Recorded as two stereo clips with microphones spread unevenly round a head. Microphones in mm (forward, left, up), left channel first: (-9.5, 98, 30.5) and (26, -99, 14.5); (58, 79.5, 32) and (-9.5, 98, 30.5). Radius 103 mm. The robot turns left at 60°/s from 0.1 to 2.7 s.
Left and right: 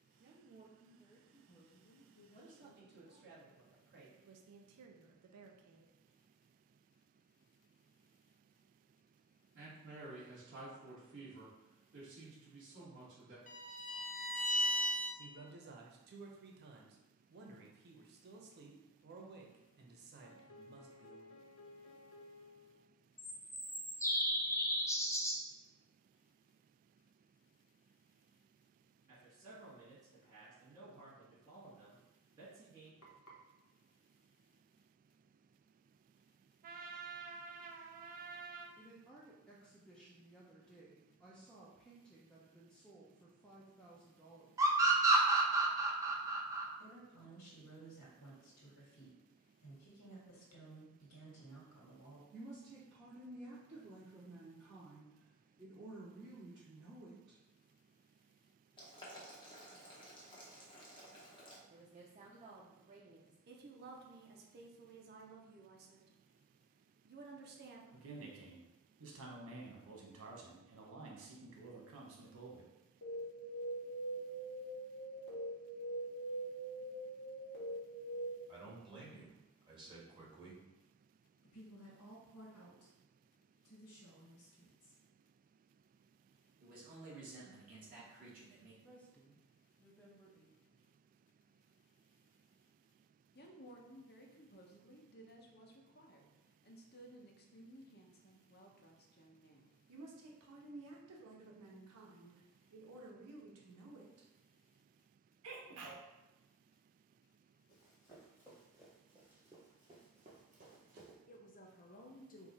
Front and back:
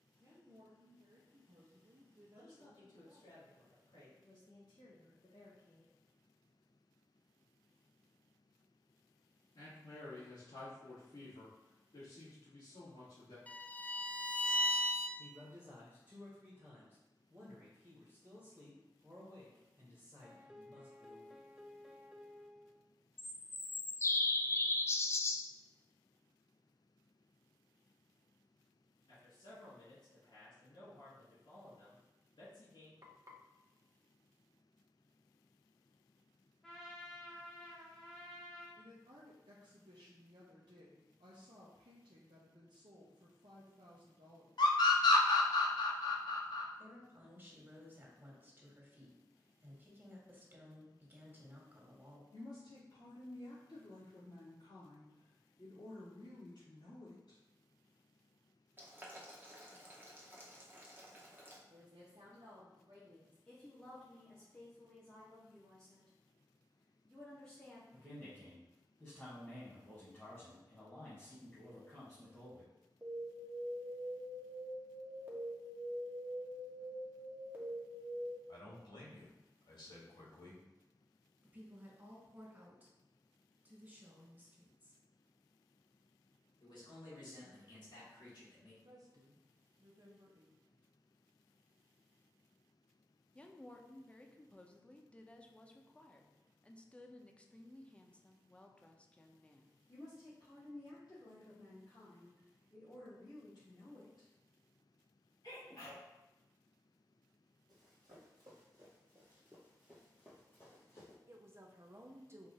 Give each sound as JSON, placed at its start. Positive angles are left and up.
{"t": 0.2, "sound": "a woman speaking", "azimuth_deg": -110, "distance_m": 0.7}
{"t": 2.3, "sound": "a man speaking", "azimuth_deg": -20, "distance_m": 2.0}
{"t": 4.2, "sound": "a woman speaking", "azimuth_deg": -70, "distance_m": 0.6}
{"t": 9.6, "sound": "a man speaking", "azimuth_deg": -50, "distance_m": 2.0}
{"t": 13.5, "sound": "a violin", "azimuth_deg": 55, "distance_m": 0.6}
{"t": 15.2, "sound": "a man speaking", "azimuth_deg": -120, "distance_m": 0.9}
{"t": 20.2, "sound": "a piano", "azimuth_deg": 85, "distance_m": 0.6}
{"t": 23.2, "sound": "a bird", "azimuth_deg": 25, "distance_m": 0.6}
{"t": 29.1, "sound": "a man speaking", "azimuth_deg": -15, "distance_m": 2.5}
{"t": 33.0, "sound": "frying", "azimuth_deg": 115, "distance_m": 1.0}
{"t": 36.6, "sound": "a trumpet", "azimuth_deg": -105, "distance_m": 0.6}
{"t": 38.8, "sound": "a woman speaking", "azimuth_deg": -175, "distance_m": 0.6}
{"t": 44.6, "sound": "a scream", "azimuth_deg": -5, "distance_m": 0.9}
{"t": 46.8, "sound": "a woman speaking", "azimuth_deg": 100, "distance_m": 1.7}
{"t": 52.3, "sound": "a woman speaking", "azimuth_deg": -45, "distance_m": 2.0}
{"t": 58.8, "sound": "boiling", "azimuth_deg": 135, "distance_m": 0.8}
{"t": 61.7, "sound": "a woman speaking", "azimuth_deg": -140, "distance_m": 0.6}
{"t": 63.5, "sound": "a woman speaking", "azimuth_deg": -100, "distance_m": 0.9}
{"t": 67.9, "sound": "a man speaking", "azimuth_deg": -100, "distance_m": 1.3}
{"t": 73.0, "sound": "an alarm", "azimuth_deg": 110, "distance_m": 1.4}
{"t": 78.5, "sound": "a man speaking", "azimuth_deg": -10, "distance_m": 1.6}
{"t": 81.4, "sound": "a woman speaking", "azimuth_deg": 100, "distance_m": 1.9}
{"t": 86.6, "sound": "a man speaking", "azimuth_deg": -30, "distance_m": 2.0}
{"t": 88.8, "sound": "a woman speaking", "azimuth_deg": -175, "distance_m": 0.8}
{"t": 93.3, "sound": "a woman speaking", "azimuth_deg": 60, "distance_m": 0.7}
{"t": 99.9, "sound": "a woman speaking", "azimuth_deg": -75, "distance_m": 1.2}
{"t": 105.4, "sound": "a sneeze", "azimuth_deg": -75, "distance_m": 1.3}
{"t": 107.7, "sound": "running footsteps", "azimuth_deg": 165, "distance_m": 2.0}
{"t": 111.3, "sound": "a woman speaking", "azimuth_deg": 135, "distance_m": 0.5}